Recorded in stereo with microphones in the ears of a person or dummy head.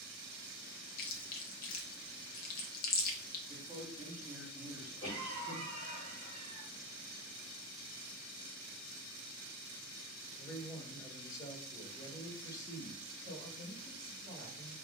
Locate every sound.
1.0 s chewing: 50° left (ahead or behind), 1.0 m
3.5 s a man speaking: 10° right (ahead or behind), 1.4 m
5.0 s a cough: 20° left (ahead or behind), 2 m
10.4 s a man speaking: 20° left (ahead or behind), 1.2 m
13.2 s a woman speaking: 40° left (ahead or behind), 1.3 m